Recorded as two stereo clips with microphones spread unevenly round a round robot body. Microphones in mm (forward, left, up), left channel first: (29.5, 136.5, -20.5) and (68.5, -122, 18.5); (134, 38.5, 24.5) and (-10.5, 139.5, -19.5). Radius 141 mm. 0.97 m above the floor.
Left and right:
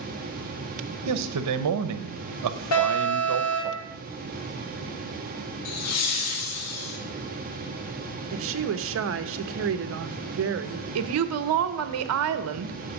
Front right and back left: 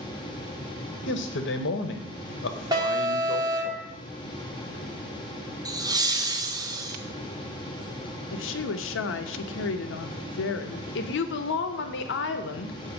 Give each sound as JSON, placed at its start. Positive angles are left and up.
{"t": 1.1, "sound": "a man speaking", "azimuth_deg": -65, "distance_m": 0.8}
{"t": 2.7, "sound": "an alarm", "azimuth_deg": 80, "distance_m": 3.5}
{"t": 5.7, "sound": "laughter", "azimuth_deg": 80, "distance_m": 1.0}
{"t": 8.3, "sound": "a woman speaking", "azimuth_deg": -40, "distance_m": 0.7}
{"t": 10.9, "sound": "a woman speaking", "azimuth_deg": -55, "distance_m": 0.7}